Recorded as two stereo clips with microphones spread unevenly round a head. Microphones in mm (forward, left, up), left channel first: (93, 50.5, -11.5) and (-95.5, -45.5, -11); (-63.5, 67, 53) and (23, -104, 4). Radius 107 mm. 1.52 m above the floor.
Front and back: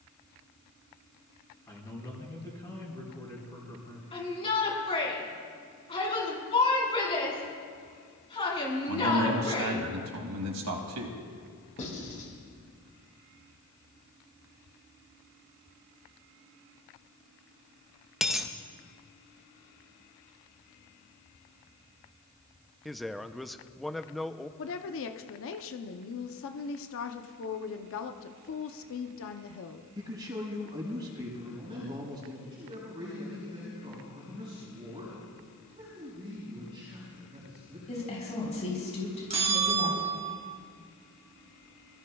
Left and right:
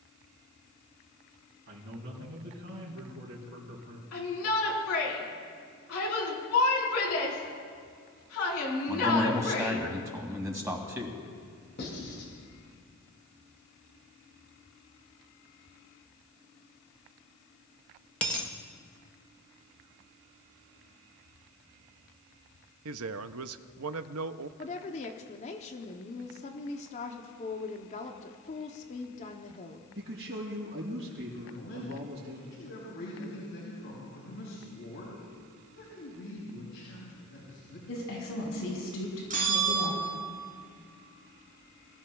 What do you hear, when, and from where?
1.7 s a man speaking: 45° right, 4 m
4.1 s a shout: 95° left, 4 m
8.9 s a man speaking: 140° right, 2.5 m
11.8 s writing: 80° left, 3.5 m
18.2 s a dropped coin: 125° left, 0.8 m
22.9 s a man speaking: 65° right, 0.5 m
24.6 s a woman speaking: 60° left, 0.7 m
29.9 s a man speaking: 80° right, 4.5 m
31.4 s a man speaking: 140° left, 5.5 m
37.9 s a woman speaking: 85° left, 4.5 m
39.3 s a bell: 110° right, 1.1 m